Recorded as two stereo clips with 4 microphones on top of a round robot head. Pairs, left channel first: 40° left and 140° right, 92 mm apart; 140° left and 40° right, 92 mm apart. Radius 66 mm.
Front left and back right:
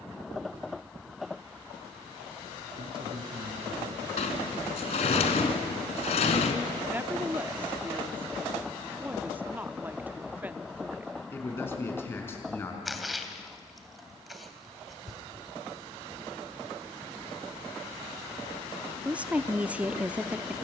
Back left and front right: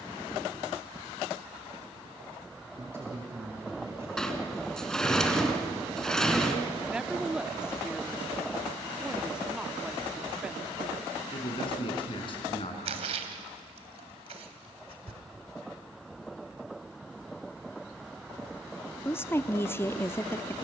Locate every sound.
2.8 s a man speaking: 105° right, 4 m
4.2 s a sliding door: 55° left, 2.5 m
6.9 s a woman speaking: 105° right, 0.8 m
11.3 s a man speaking: 110° left, 5 m
12.8 s a splash: 50° right, 3 m
19.1 s a woman speaking: 160° left, 0.8 m